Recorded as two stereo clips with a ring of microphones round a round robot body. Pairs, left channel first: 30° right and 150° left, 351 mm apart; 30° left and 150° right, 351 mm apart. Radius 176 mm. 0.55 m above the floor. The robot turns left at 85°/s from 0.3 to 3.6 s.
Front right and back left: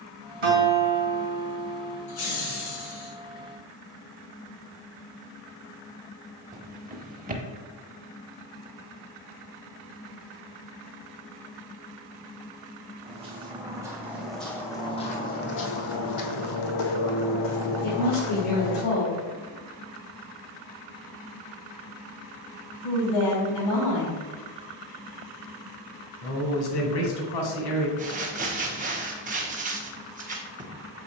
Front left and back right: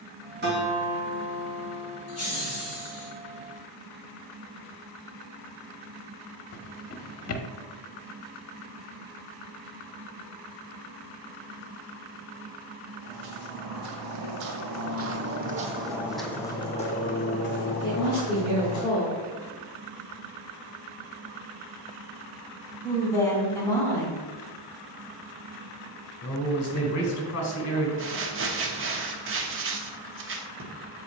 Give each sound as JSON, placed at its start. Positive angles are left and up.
{"t": 0.4, "sound": "a guitar", "azimuth_deg": 150, "distance_m": 2.5}
{"t": 2.1, "sound": "laughter", "azimuth_deg": 25, "distance_m": 3.0}
{"t": 6.5, "sound": "a drawer", "azimuth_deg": 80, "distance_m": 0.9}
{"t": 13.0, "sound": "footsteps", "azimuth_deg": -140, "distance_m": 1.8}
{"t": 17.8, "sound": "a woman speaking", "azimuth_deg": -45, "distance_m": 2.5}
{"t": 22.8, "sound": "a woman speaking", "azimuth_deg": -50, "distance_m": 3.0}
{"t": 26.2, "sound": "a man speaking", "azimuth_deg": -15, "distance_m": 2.0}
{"t": 28.0, "sound": "crumpling", "azimuth_deg": -160, "distance_m": 1.0}